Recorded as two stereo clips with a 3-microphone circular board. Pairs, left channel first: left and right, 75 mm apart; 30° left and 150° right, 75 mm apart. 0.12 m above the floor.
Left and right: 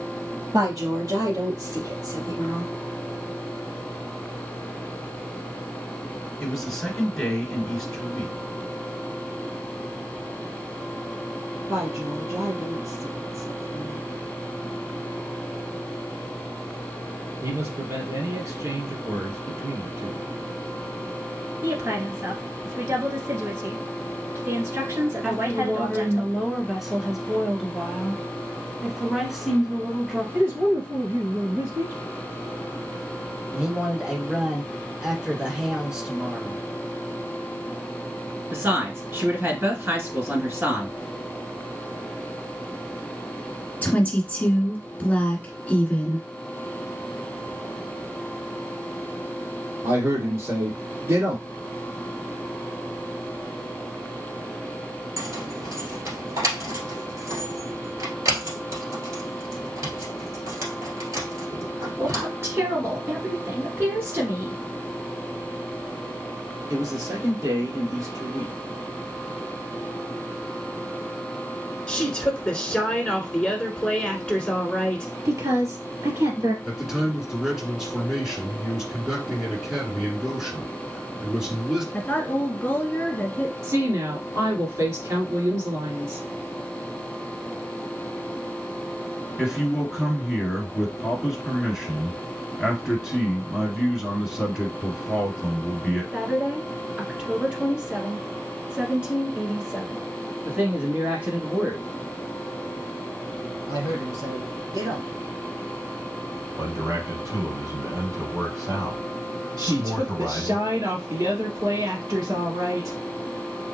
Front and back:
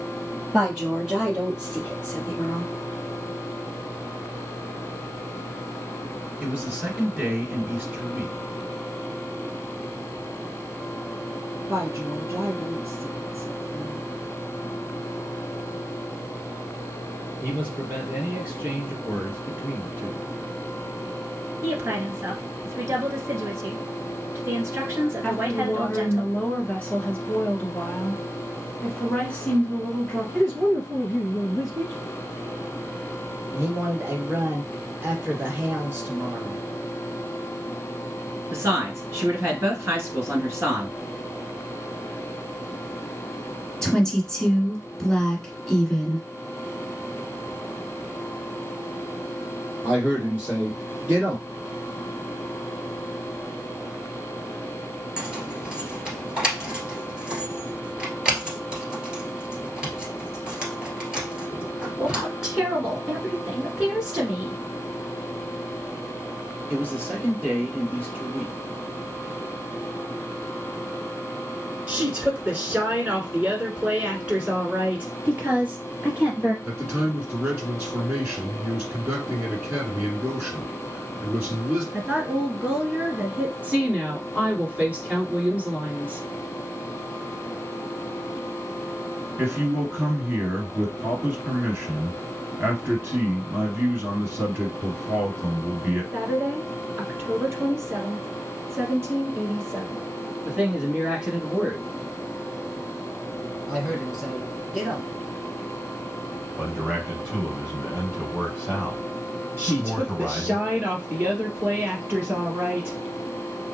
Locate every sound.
0.5 s a woman speaking: 65° right, 2.5 m; by 2.7 s 100° right, 3 m
6.4 s a man speaking: 170° left, 1.5 m
11.7 s a woman speaking: 120° right, 2 m
17.4 s a man speaking: 95° right, 2.5 m
21.6 s a woman speaking: 120° right, 1.6 m
25.2 s a woman speaking: 10° right, 1.2 m
30.3 s a man speaking: 60° right, 1.7 m
33.5 s a man speaking: 155° right, 1.4 m
38.5 s a woman speaking: 125° right, 1.9 m
43.8 s a woman speaking: 95° left, 1.6 m
49.8 s a man speaking: 90° right, 2 m
55.2 s keys jangling: 75° right, 1.7 m
62.0 s a woman speaking: 80° right, 1.9 m
66.7 s a man speaking: 85° right, 2.5 m
71.9 s a woman speaking: 150° left, 1.2 m
75.2 s a woman speaking: 90° right, 2.5 m
76.6 s a man speaking: 160° right, 1.5 m
81.9 s a woman speaking: 140° left, 1.5 m
83.6 s a woman speaking: 90° right, 1.9 m
89.4 s a man speaking: 165° right, 1.6 m
96.1 s a woman speaking: 155° right, 1.3 m
100.5 s a man speaking: 105° right, 1.2 m
103.7 s a man speaking: 70° right, 3 m
106.6 s a man speaking: 80° right, 3 m
109.6 s a woman speaking: 95° right, 2.5 m